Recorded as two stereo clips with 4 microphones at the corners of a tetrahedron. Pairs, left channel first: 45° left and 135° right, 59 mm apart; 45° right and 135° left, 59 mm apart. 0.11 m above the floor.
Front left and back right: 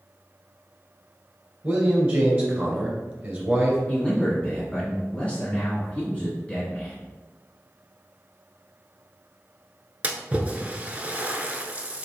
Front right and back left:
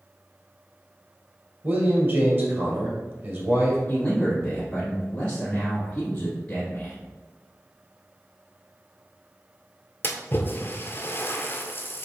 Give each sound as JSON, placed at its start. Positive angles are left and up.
{"t": 1.6, "sound": "a man speaking", "azimuth_deg": 165, "distance_m": 1.7}
{"t": 3.9, "sound": "a man speaking", "azimuth_deg": 0, "distance_m": 1.4}
{"t": 10.0, "sound": "a splash", "azimuth_deg": -75, "distance_m": 0.6}